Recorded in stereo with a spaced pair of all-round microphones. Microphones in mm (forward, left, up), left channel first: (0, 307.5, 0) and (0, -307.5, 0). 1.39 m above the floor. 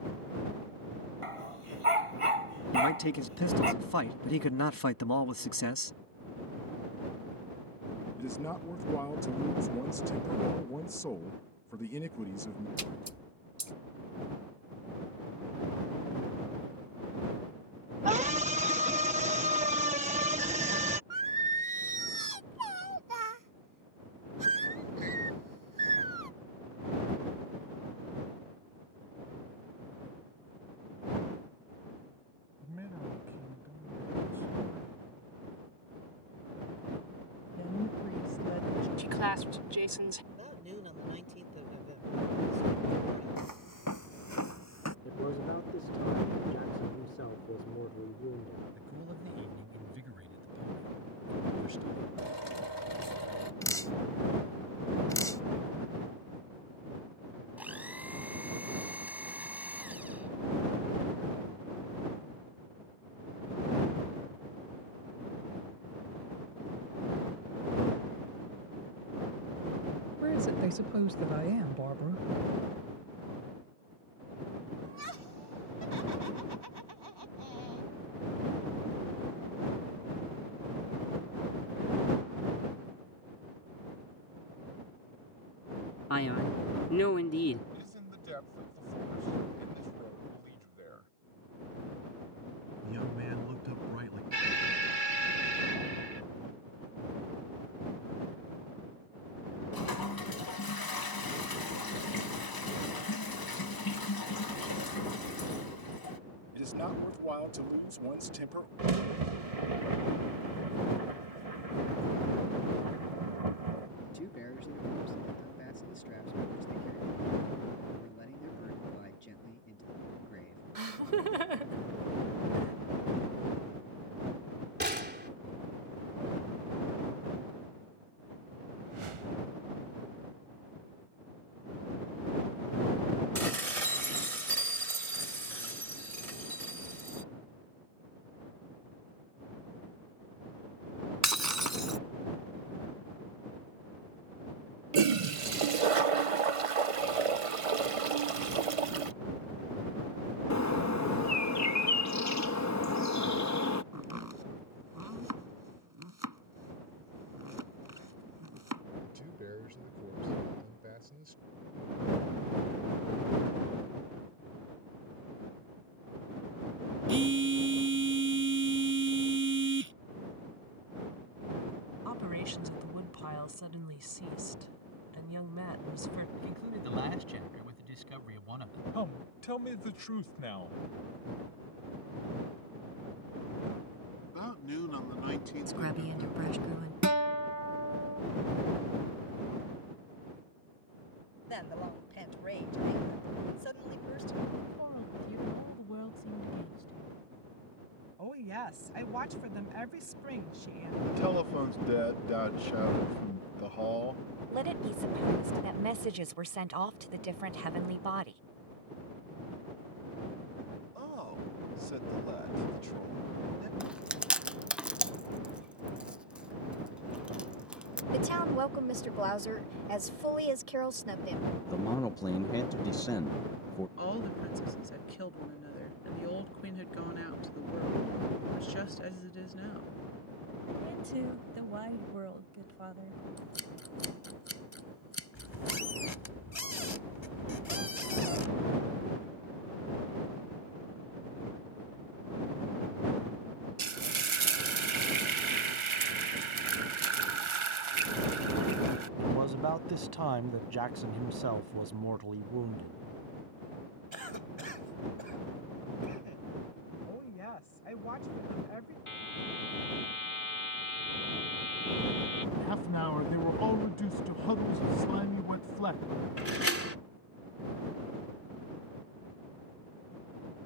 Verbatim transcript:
He might take his pistols and fight, but he could not fight them all with success. It is not worthwhile to lose one's temper or one's soul for the iniquities of men. Clasped Jason's about noon on the nineteenth of November. It was about this time that Jackson himself was mortally wounded. The cool of the evening invigorated the pony. Pushed on. They suppose that I am, Barbara. Aye, aye. No, indeed. It is in the depth of the forest, and this road will lead you there. The young man looked up brightly. Not worthwhile to lose one's temper. Two bearers in the ropes unfastened the straps by which they carried them, and were letting their burden glide gently into the grave. Operations at the woodpile suddenly ceased, and young Matt was for concluded the last chapter with the discovery of one of them. Come, tell me the truth now. About noon on the nineteenth. Scrubby underbrush growing. Then the long-pent rage of England suddenly burst into a quarrel with you, and all the world seemed against you. Oh yes, I watch for them every spring, Shan. The telephone's dead, Dad shouted from the hall. Let it be supposed that messages were sent off to the different heavenly body. Oh, said the lad to the troll. The town welcomed Mister Glauser as fully as Carol snubbed him. The monoplane had to descend, for all the princesses had killed one another, and the old queen had gone out to the world. It was just as it is now. Into the wide world, good father. It was about this time that Jackson himself was mortally wounded. Oh yes, I watch for them every... In half an hour, they were all reduced to huddles of slimy wet fleck.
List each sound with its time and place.
1.2 s a dog barking: 60° right (ahead or behind)
2.7 s a man speaking: 35° left (ahead or behind)
8.2 s a man speaking: 5° left (ahead or behind)
12.8 s a splash: 35° right (ahead or behind)
18.1 s a scream: 15° right (ahead or behind)
21.1 s singing: 35° right (ahead or behind)
32.6 s a man speaking: 5° right (ahead or behind)
37.5 s a woman speaking: 20° left (ahead or behind)
39.0 s a woman speaking: 45° right (ahead or behind)
40.3 s a man speaking: 10° right (ahead or behind)
43.4 s footsteps: 35° left (ahead or behind); by 45.0 s 25° left (ahead or behind)
45.0 s a man speaking: 25° left (ahead or behind)
48.8 s a man speaking: 20° right (ahead or behind)
52.2 s a drill: 45° left (ahead or behind)
53.6 s dripping: 5° left (ahead or behind)
57.6 s a blender: 5° right (ahead or behind)
70.2 s a woman speaking: 70° right (ahead or behind)
74.8 s laughter: 45° right (ahead or behind)
86.1 s a man speaking: 25° left (ahead or behind)
87.7 s a man speaking: 80° right
92.8 s a man speaking: 45° right (ahead or behind)
94.3 s an alarm: 50° right (ahead or behind)
99.7 s a toilet flushing: 40° left (ahead or behind)
106.5 s a man speaking: 80° right
108.8 s a crack: 85° right
114.0 s a man speaking: 20° left (ahead or behind)
120.8 s laughter: 85° right
124.8 s a gunshot: 15° right (ahead or behind)
128.8 s a whoosh: 60° right (ahead or behind)
133.3 s dishes clattering: 75° right (ahead or behind)
141.2 s breaking glass: 30° right (ahead or behind)
144.9 s a toilet flushing: 65° right (ahead or behind)
150.5 s a bird: 30° left (ahead or behind)
153.9 s chopping: 35° right (ahead or behind)
159.0 s a man speaking: 15° right (ahead or behind)
167.1 s a phone buzzing: 20° right (ahead or behind)
172.1 s a woman speaking: 35° right (ahead or behind)
176.4 s a man speaking: 70° right (ahead or behind)
178.9 s a man speaking: 80° left
184.3 s a man speaking: 35° left (ahead or behind)
185.7 s a woman speaking: 25° right (ahead or behind)
187.0 s a guitar: 30° right (ahead or behind)
191.5 s a woman speaking: 50° right (ahead or behind)
194.6 s a woman speaking: 35° left (ahead or behind)
198.2 s a woman speaking: 45° right (ahead or behind)
201.1 s a man speaking: 70° left (ahead or behind)
204.5 s a woman speaking: 80° right
210.9 s a man speaking: 65° right (ahead or behind)
213.8 s chewing: centre (ahead or behind)
218.1 s a woman speaking: 80° right
221.7 s a man speaking: 5° left (ahead or behind)
224.0 s a woman speaking: 20° left (ahead or behind)
230.8 s a woman speaking: 60° right (ahead or behind)
233.4 s scissors: 25° left (ahead or behind)
235.3 s a squeak: 45° left (ahead or behind)
243.8 s frying: 55° right (ahead or behind)
249.2 s a man speaking: 40° right (ahead or behind)
254.1 s a cough: 50° right (ahead or behind)
257.1 s a woman speaking: 75° left (ahead or behind)
259.1 s a buzzer: 55° left (ahead or behind)
262.6 s a man speaking: 40° left (ahead or behind)
266.4 s a door slam: 25° right (ahead or behind)